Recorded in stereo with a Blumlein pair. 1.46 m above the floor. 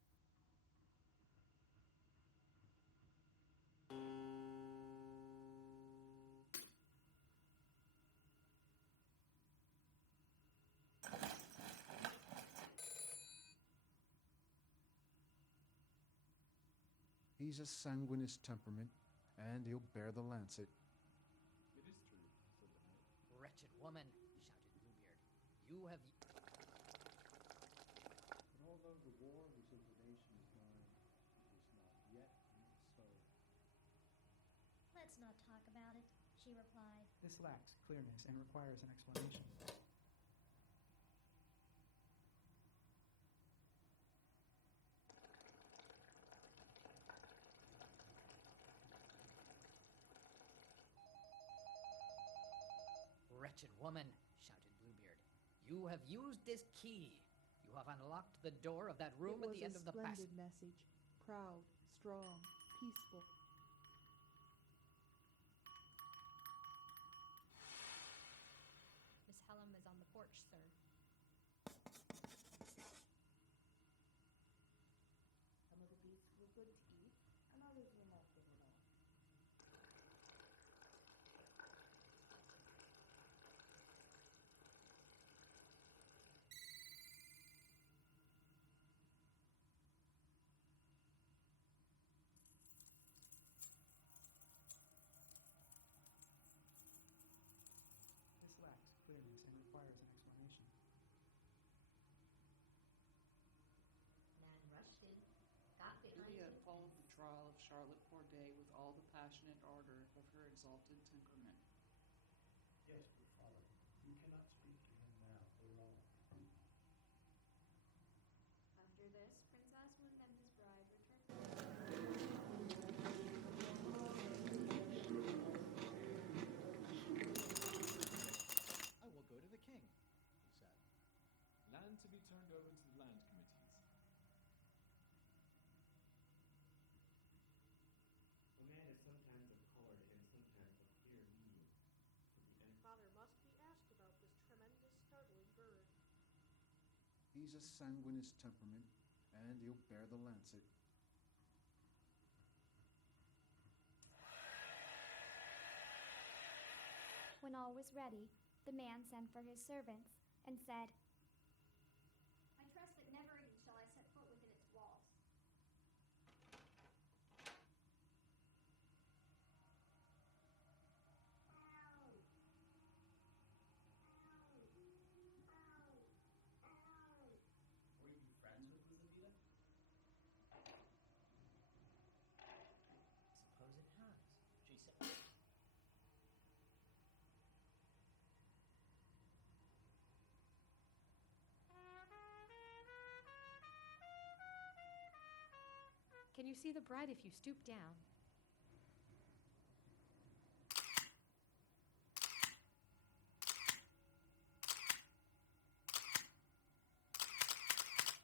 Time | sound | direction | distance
3.9 | a guitar | 30° left | 1.6 m
6.5 | breaking glass | 70° left | 2.5 m
11.0 | a rattle | 45° right | 1.9 m
12.8 | a phone ringing | 15° left | 1.0 m
17.4 | a man speaking | 5° left | 0.5 m
21.7 | a man speaking | 55° left | 1.8 m
23.3 | a man speaking | 5° right | 0.7 m
26.2 | boiling | 40° right | 0.5 m
28.5 | a man speaking | 40° left | 1.6 m
34.9 | a woman speaking | 30° left | 1.8 m
37.2 | a man speaking | 65° left | 0.8 m
39.1 | a squeak | 15° left | 1.6 m
45.1 | boiling | 70° left | 2.5 m
51.0 | a phone ringing | 45° right | 1.2 m
53.3 | a man speaking | 35° right | 0.7 m
59.3 | a woman speaking | 25° right | 0.5 m
62.2 | a doorbell | 65° right | 1.2 m
67.5 | breathing | 70° left | 3.5 m
69.3 | a woman speaking | 55° right | 0.8 m
71.7 | writing | 5° right | 0.9 m
75.7 | a woman speaking | 65° left | 2.0 m
79.6 | boiling | 65° left | 4.5 m
86.5 | a ringtone | 45° right | 1.8 m
92.4 | keys jangling | 70° left | 1.5 m
98.4 | a man speaking | 70° left | 1.0 m
104.4 | a woman speaking | 65° right | 2.5 m
106.2 | a woman speaking | 50° right | 1.5 m
112.8 | a man speaking | 65° left | 4 m
116.3 | a cupboard door | 60° left | 3.5 m
118.8 | a woman speaking | 70° left | 3 m
121.3 | chewing | 40° right | 1.0 m
127.3 | dripping | 10° left | 0.8 m
129.0 | a man speaking | 5° left | 1.0 m
131.7 | a man speaking | 60° left | 1.6 m
138.6 | a man speaking | 65° left | 6 m
142.8 | a woman speaking | 25° right | 1.4 m
147.3 | a man speaking | 25° left | 1.3 m
154.0 | a hair dryer | 70° left | 3 m
157.4 | a woman speaking | straight ahead | 0.8 m
162.6 | a woman speaking | 60° right | 1.9 m
166.3 | a sliding door | 5° right | 1.1 m
171.3 | a cat meowing | 65° left | 4 m
178.0 | a man speaking | 70° left | 5 m
180.5 | a drawer | 65° left | 4 m
183.3 | a man speaking | 55° right | 2 m
185.0 | a snare drum | 60° left | 2.5 m
191.7 | a trumpet | 35° left | 1.7 m
196.3 | a woman speaking | 35° left | 0.8 m
200.7 | a camera shutter | 50° left | 0.7 m